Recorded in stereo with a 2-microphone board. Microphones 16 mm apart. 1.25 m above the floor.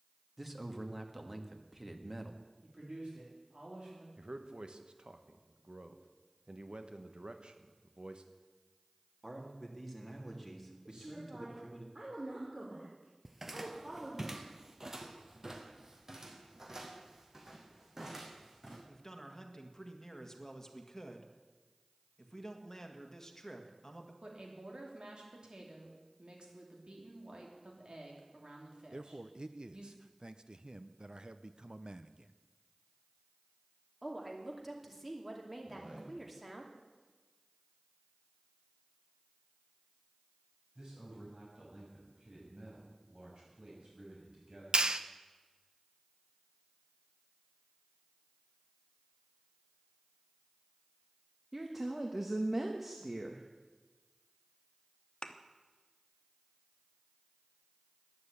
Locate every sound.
0.4 s a man speaking: 15° right (ahead or behind), 1.5 m
2.6 s a man speaking: 60° right (ahead or behind), 2.5 m
4.2 s a man speaking: 70° right (ahead or behind), 1.2 m
9.2 s a man speaking: centre (ahead or behind), 3 m
10.8 s a woman speaking: 60° right (ahead or behind), 3 m
13.2 s footsteps: 10° right (ahead or behind), 1.2 m; by 18.8 s 25° right (ahead or behind), 4.5 m
18.9 s a man speaking: 30° left (ahead or behind), 1.8 m
24.2 s a woman speaking: 60° right (ahead or behind), 3 m
28.9 s a man speaking: 55° right (ahead or behind), 0.7 m
34.0 s a woman speaking: 5° right (ahead or behind), 2.5 m
35.6 s a man speaking: 55° right (ahead or behind), 5 m
40.8 s a man speaking: 55° right (ahead or behind), 7.5 m
44.7 s a clap: 60° right (ahead or behind), 0.6 m
51.5 s a woman speaking: 10° right (ahead or behind), 1.1 m
55.2 s a thud: 45° left (ahead or behind), 0.9 m